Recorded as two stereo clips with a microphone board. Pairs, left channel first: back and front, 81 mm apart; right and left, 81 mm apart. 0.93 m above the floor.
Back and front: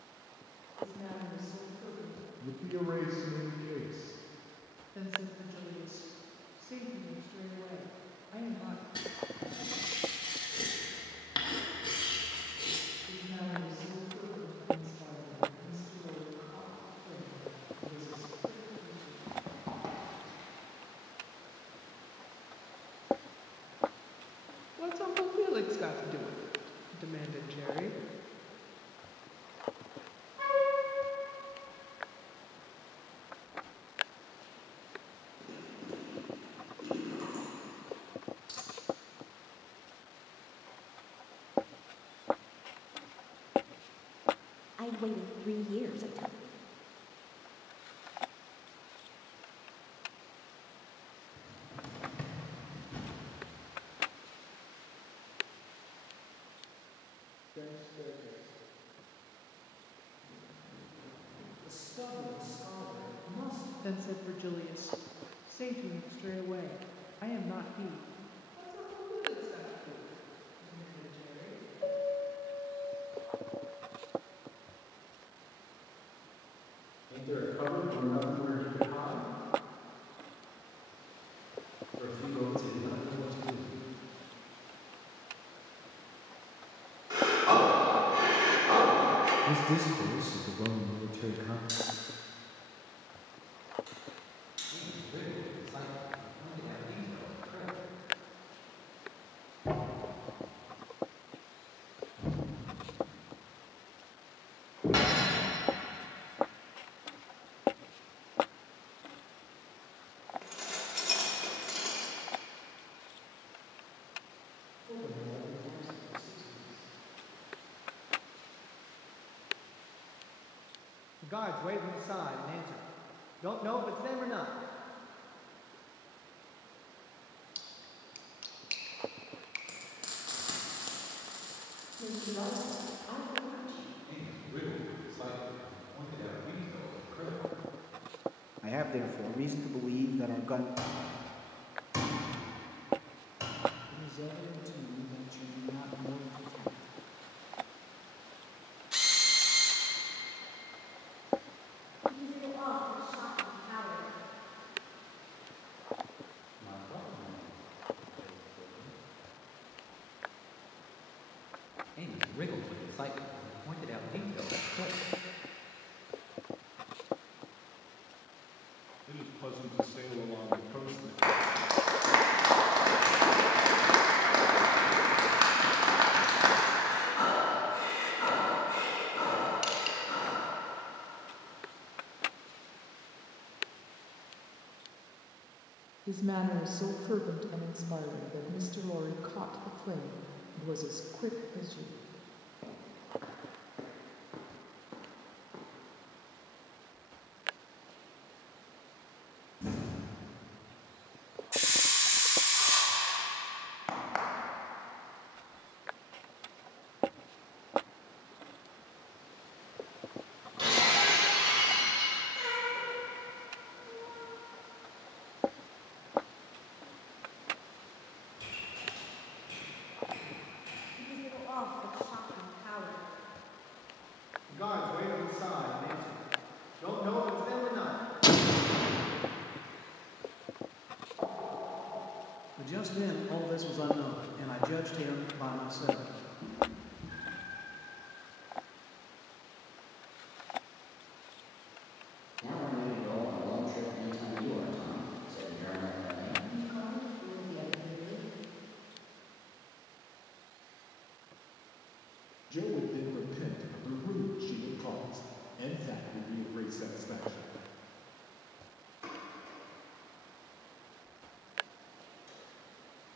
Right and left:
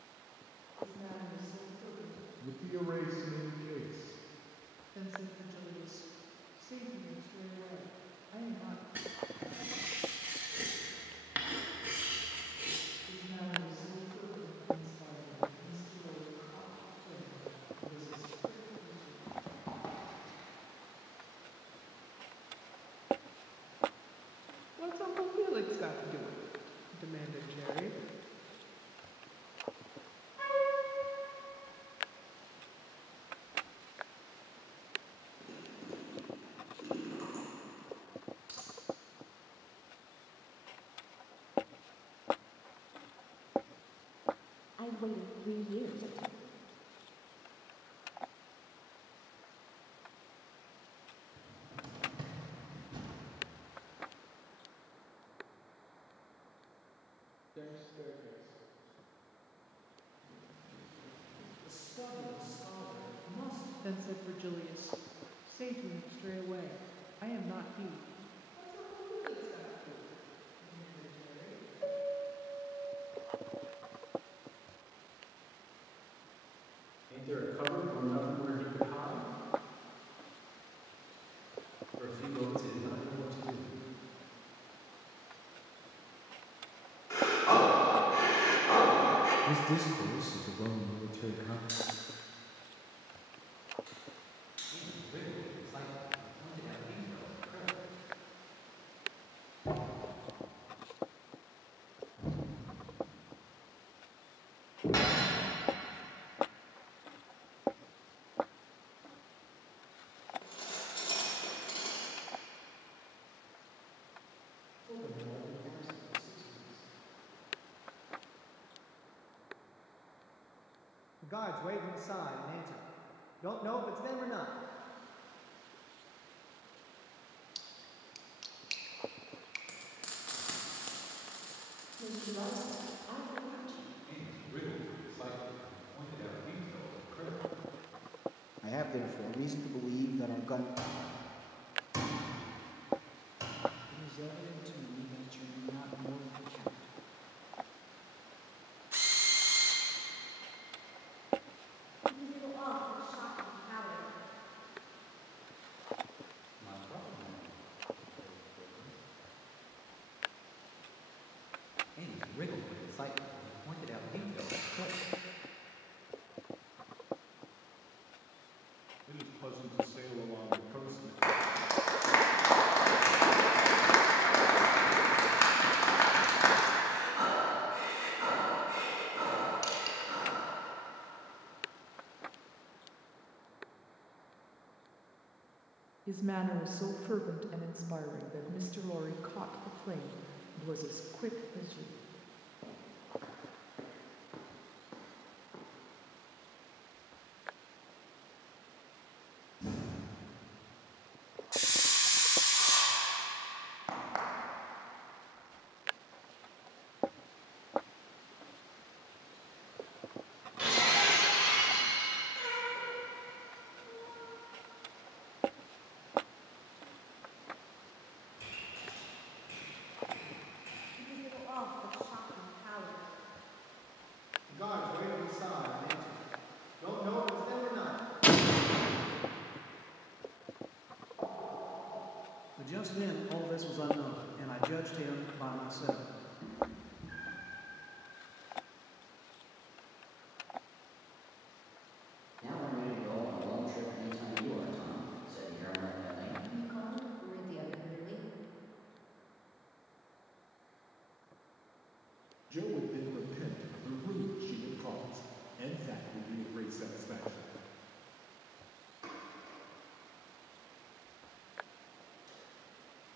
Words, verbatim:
His manner was so perfect. With the erase in any case. Then said Virgilius, say to him straight away, I am not. His manner was so perfect and inspiring that Mister Rowe caught the flame and was as perfectly sure. What's Uncle Felix got to do with it? Demanded Jerry. I waited three years. The stubborn scholar must. Then said Virgilius, say to him straight away, I am not he. What's Uncle Felix got to do with it? Demanded Jerry. Ain't there a cupboard or nothing where he could hide? For a few moments, I did not know what to do. This discourse of the Roman military congress seems riddled with excitement to the point it had details incredible. Furthermore, it requires up to six weeks. The guards waved him aside and answered, don't know if it's them or not. Mister Dawson, I forgot you. Seems riddled with excitement to the point it had details incredible. I have therefore reason to believe that our gun... It is evident to me that you do not know the Count. It is so awful shocking cowardly. My proper name, interposed the Pilgrim. Amos wriggled with excitement as he pointed out details incredible. It is pleasant to sail along the coast. His manner was so fervent and inspiring that Mister Lorry caught the flame and was as quick as you. Off with shocking cowardly. The guards waved him aside and answered, don't know if it's them or not. But just then, all this was unknown, and I judged him by myself. Now I'm ready to go on a long trip anytime you are, Tom, said the General evidently. You called? Queried the other hurriedly. Joe would then repent of the ruin she had caused, and that would be a great satisfaction.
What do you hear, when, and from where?
0.8 s a woman speaking: 85° left, 2.5 m
2.4 s a man speaking: 40° left, 0.6 m
5.0 s a woman speaking: 55° left, 1.0 m
8.9 s writing: 155° left, 0.9 m
13.1 s a woman speaking: 45° right, 1.8 m
19.3 s running footsteps: 40° right, 1.4 m; by 20.5 s straight ahead, 1.9 m
24.8 s a woman speaking: 60° left, 0.6 m
30.4 s a flute: 20° right, 1.9 m
35.4 s chewing: 35° left, 3 m
38.5 s a dropped coin: 160° left, 1.0 m
44.8 s a woman speaking: 85° right, 0.7 m
51.4 s a cupboard door: 110° left, 0.9 m
57.6 s footsteps: 160° right, 1.0 m; by 61.5 s 110° left, 5.5 m
61.6 s a man speaking: 45° right, 1.9 m
63.8 s a woman speaking: 135° left, 0.7 m
68.5 s a woman speaking: 40° right, 3 m
71.8 s a piano: 155° right, 1.1 m
77.1 s a man speaking: 155° left, 1.8 m
82.0 s a man speaking: 145° left, 2.0 m
87.1 s breathing: 35° right, 1.3 m
89.5 s a man speaking: 50° right, 0.6 m
91.7 s a pop: 20° right, 2.5 m
94.7 s a man speaking: 15° left, 2.5 m
99.7 s a thud: 95° right, 0.6 m
104.9 s cutlery clinking: 40° right, 1.8 m
110.4 s dishes clattering: 85° right, 1.2 m
114.8 s a man speaking: 10° right, 2.5 m
121.2 s a man speaking: 60° right, 0.5 m
127.5 s a splash: 5° right, 0.6 m
129.7 s frying: 15° right, 1.1 m
132.0 s a woman speaking: 120° left, 2.5 m
134.1 s a man speaking: 20° right, 2 m
138.6 s a man speaking: 60° right, 0.6 m
140.8 s an alarm clock: 50° left, 1.4 m
143.9 s a man speaking: 165° right, 0.8 m
148.9 s a drill: 75° left, 0.8 m
152.1 s a woman speaking: 15° right, 1.4 m
156.6 s a man speaking: straight behind, 1.1 m
162.0 s a man speaking: 125° right, 0.9 m
164.4 s a camera shutter: 145° left, 1.6 m
169.1 s a man speaking: 125° left, 0.9 m
171.2 s a clap: 35° right, 1.0 m
176.8 s breathing: 135° left, 1.6 m
179.6 s crushing: 80° right, 0.9 m
186.1 s a woman speaking: 20° left, 0.7 m
192.6 s footsteps: 75° left, 2.0 m; by 195.7 s 35° right, 1.9 m
199.6 s an explosion: 60° right, 1.2 m
201.5 s a hiss: 55° right, 1.7 m
203.9 s a crack: 95° left, 1.3 m
210.6 s breaking glass: 15° left, 3 m
212.3 s a cat meowing: 45° right, 2.5 m
218.4 s a pop: 35° left, 3 m
221.0 s a woman speaking: 130° left, 1.0 m
224.5 s a man speaking: 110° left, 2 m
228.2 s an explosion: 160° right, 0.6 m
231.2 s knocking: 60° right, 2 m
232.6 s a man speaking: 140° right, 0.7 m
236.4 s a cat meowing: 5° left, 1.8 m
242.4 s a man speaking: 135° left, 3 m
246.3 s a woman speaking: 15° right, 1.9 m
252.5 s a man speaking: 150° left, 1.1 m
259.0 s a pop: 55° left, 2.0 m